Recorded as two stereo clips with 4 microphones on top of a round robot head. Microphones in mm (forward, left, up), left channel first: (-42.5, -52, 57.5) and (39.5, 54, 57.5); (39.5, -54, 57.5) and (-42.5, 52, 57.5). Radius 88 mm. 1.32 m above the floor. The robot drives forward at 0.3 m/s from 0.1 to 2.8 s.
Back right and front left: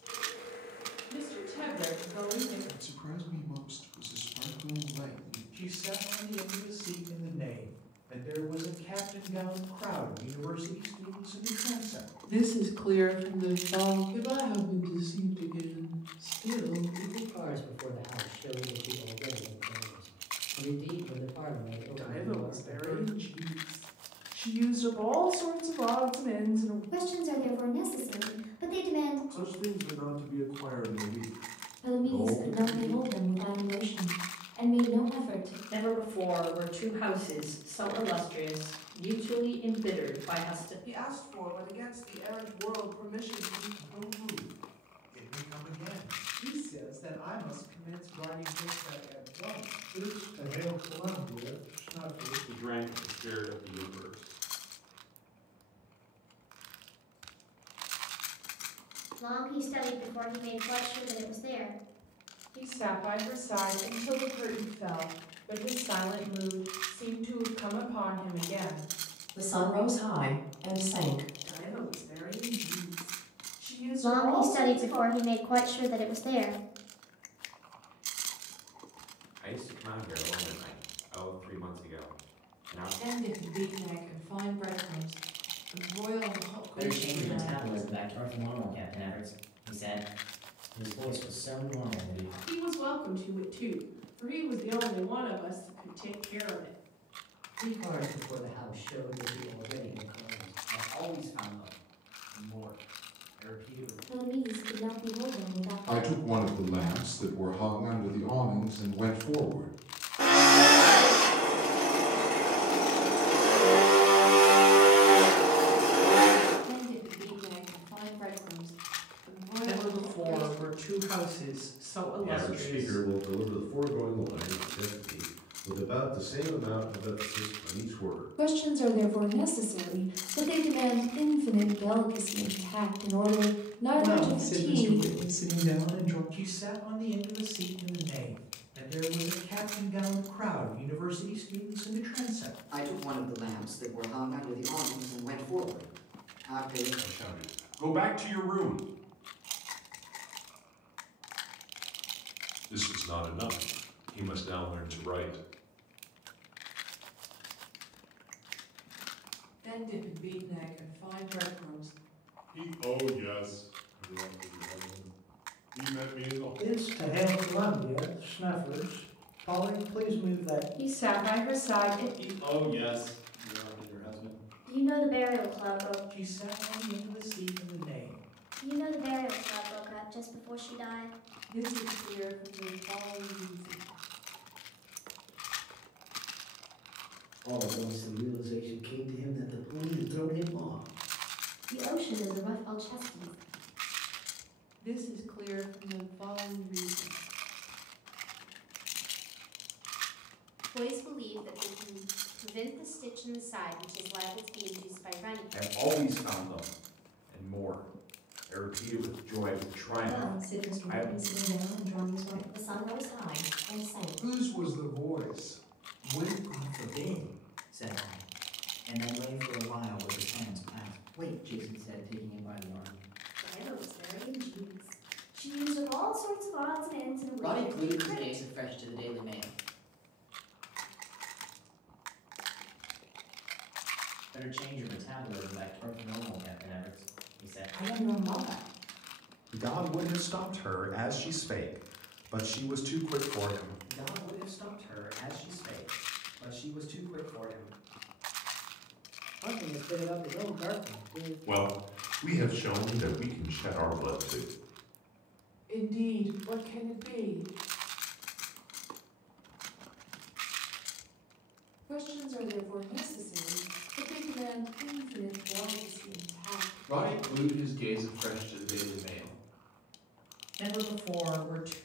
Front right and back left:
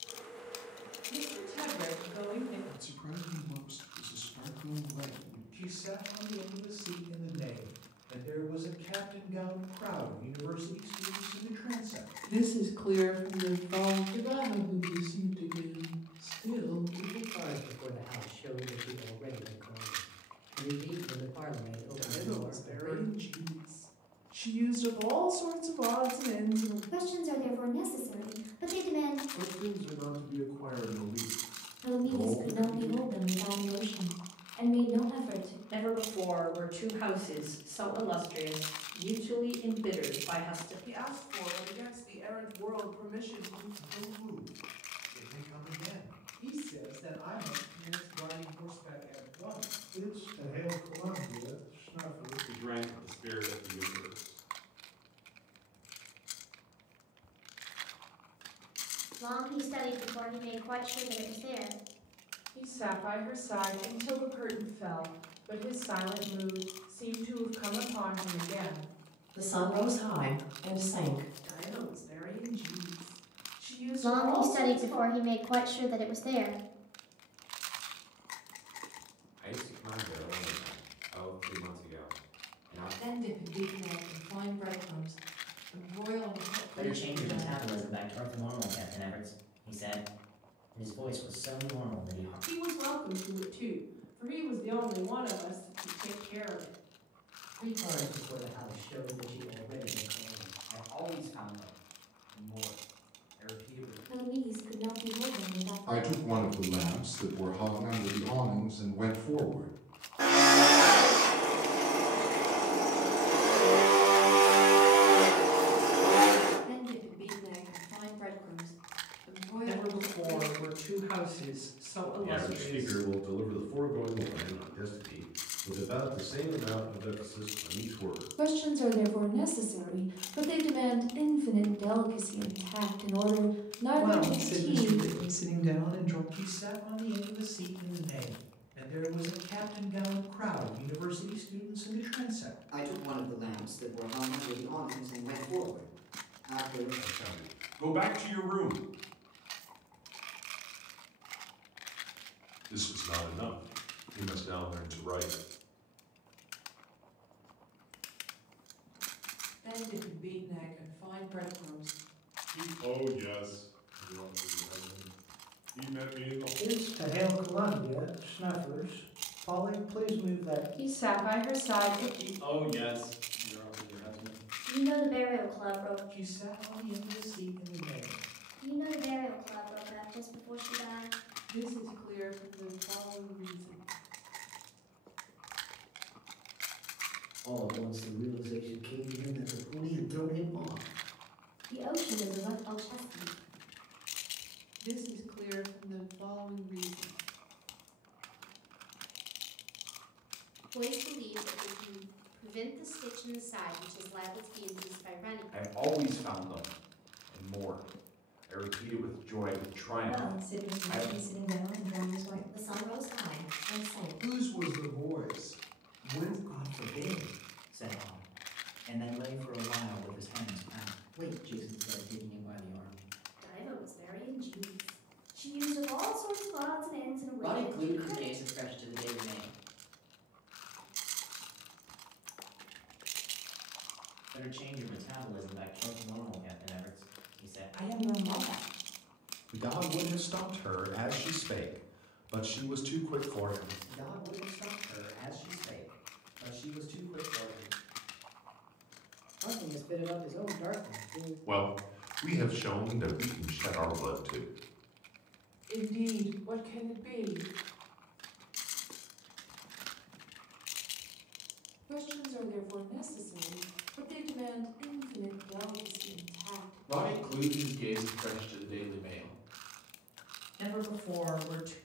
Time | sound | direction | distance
1.1 | a woman speaking | 175° left | 1.3 m
2.7 | a man speaking | 75° right | 0.5 m
5.5 | a man speaking | 145° left | 0.6 m
12.3 | a woman speaking | 90° right | 0.6 m
14.1 | a woman speaking | 175° left | 1.6 m
17.1 | a man speaking | 145° right | 0.7 m
22.0 | a woman speaking | 130° left | 0.5 m
26.9 | a woman speaking | 95° right | 0.7 m
29.3 | a man speaking | 175° left | 1.9 m
31.8 | a woman speaking | 175° right | 1.4 m
35.7 | a woman speaking | 160° right | 0.8 m
40.8 | a woman speaking | 170° right | 1.9 m
43.8 | a man speaking | 155° left | 1.1 m
46.4 | a woman speaking | 160° left | 1.2 m
49.9 | a man speaking | 140° left | 0.8 m
52.5 | a man speaking | 175° right | 0.8 m
59.2 | a woman speaking | 150° right | 0.6 m
62.5 | a woman speaking | 160° right | 1.5 m
69.3 | a woman speaking | 175° left | 1.8 m
71.4 | a woman speaking | 160° right | 1.0 m
74.0 | a woman speaking | 175° left | 0.5 m
79.4 | a man speaking | 160° left | 1.2 m
83.0 | a woman speaking | 140° left | 1.6 m
86.8 | a man speaking | 110° right | 1.4 m
92.5 | a woman speaking | 160° right | 1.8 m
97.6 | a man speaking | 155° right | 1.7 m
100.7 | a man speaking | 125° right | 1.5 m
104.1 | a woman speaking | 135° left | 1.5 m
105.9 | a man speaking | 160° right | 2.0 m
110.2 | a drill | 165° right | 0.6 m
116.7 | a woman speaking | 75° right | 0.5 m
119.7 | a woman speaking | 145° left | 1.6 m
122.2 | a man speaking | 155° right | 1.8 m
128.4 | a woman speaking | straight behind | 0.8 m
134.0 | a woman speaking | 145° right | 0.5 m
136.3 | a man speaking | 140° left | 1.6 m
142.7 | a man speaking | 145° left | 1.2 m
147.0 | a man speaking | 110° left | 0.5 m
152.7 | a man speaking | 170° right | 0.8 m
159.6 | a woman speaking | 125° right | 1.1 m
162.5 | a man speaking | 160° left | 1.2 m
166.6 | a man speaking | 160° right | 0.9 m
170.8 | a woman speaking | 110° right | 0.6 m
172.2 | a man speaking | 135° right | 1.0 m
174.7 | a woman speaking | 145° right | 0.8 m
176.1 | a man speaking | 155° left | 1.1 m
178.6 | a woman speaking | 145° left | 0.8 m
181.5 | a woman speaking | 115° left | 0.5 m
187.4 | a man speaking | 140° right | 1.3 m
191.7 | a woman speaking | 105° right | 1.5 m
194.8 | a woman speaking | 135° left | 0.5 m
200.7 | a woman speaking | 130° left | 0.6 m
205.5 | a man speaking | 135° right | 0.6 m
210.0 | a woman speaking | 110° right | 1.3 m
212.5 | a woman speaking | 165° left | 1.7 m
214.2 | a woman speaking | 175° left | 1.8 m
216.5 | a man speaking | 135° right | 0.7 m
221.2 | a man speaking | 165° left | 1.7 m
223.4 | a woman speaking | 165° right | 0.8 m
227.4 | a man speaking | 175° left | 0.8 m
234.3 | a man speaking | 150° left | 0.8 m
237.7 | a woman speaking | 130° left | 1.0 m
239.5 | a man speaking | 110° left | 0.5 m
243.9 | a man speaking | 145° left | 1.3 m
249.4 | a man speaking | 155° left | 0.5 m
251.5 | a man speaking | 140° right | 0.6 m
255.7 | a woman speaking | 160° right | 1.5 m
261.9 | a woman speaking | 150° left | 1.2 m
266.9 | a man speaking | 120° right | 0.7 m
270.6 | a woman speaking | 175° right | 2.0 m